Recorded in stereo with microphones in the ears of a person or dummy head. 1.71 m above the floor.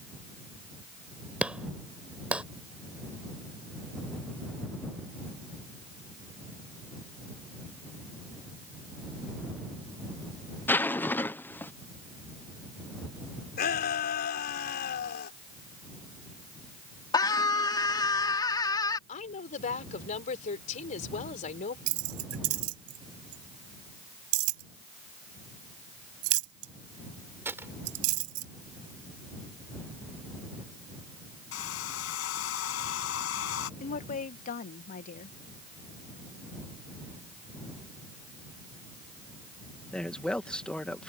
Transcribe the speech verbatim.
The back of number thirteen as well as I know. In what way done, my dear? There's wealth stored up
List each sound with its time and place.
1.4 s an explosion: centre (ahead or behind)
10.7 s a zipper: 5° left (ahead or behind)
13.6 s a shout: 60° left (ahead or behind)
17.1 s a scream: 20° left (ahead or behind)
19.1 s a woman speaking: 50° left (ahead or behind)
21.9 s keys jangling: 80° right
27.4 s a gunshot: 10° right (ahead or behind)
31.5 s a hair dryer: 75° left (ahead or behind)
33.8 s a woman speaking: 40° left (ahead or behind)
39.9 s a man speaking: centre (ahead or behind)